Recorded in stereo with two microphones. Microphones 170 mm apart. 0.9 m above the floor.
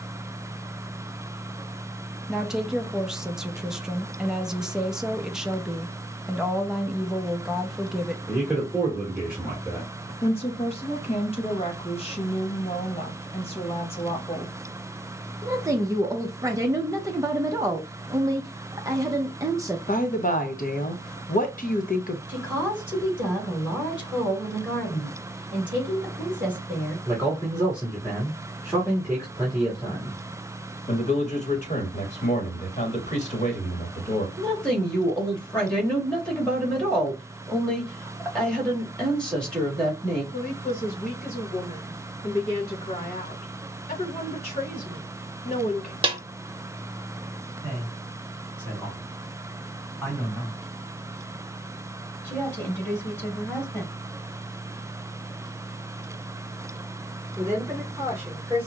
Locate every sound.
2.3 s a woman speaking: 5° right (ahead or behind), 0.6 m
8.3 s a man speaking: 5° right (ahead or behind), 2 m
10.2 s a woman speaking: 35° left (ahead or behind), 1.2 m
15.4 s a woman speaking: 20° right (ahead or behind), 0.5 m
19.9 s a woman speaking: 50° left (ahead or behind), 0.8 m
22.3 s a woman speaking: 5° right (ahead or behind), 3.5 m
27.1 s a man speaking: 10° right (ahead or behind), 1.9 m
30.9 s a man speaking: 40° left (ahead or behind), 1.5 m
34.4 s a woman speaking: 5° left (ahead or behind), 1.7 m
40.3 s a woman speaking: 40° left (ahead or behind), 1.0 m
46.0 s a snare drum: 30° right (ahead or behind), 0.7 m
47.6 s a man speaking: 10° left (ahead or behind), 2.0 m
52.2 s a woman speaking: 10° left (ahead or behind), 1.3 m
57.4 s a woman speaking: 15° right (ahead or behind), 2.5 m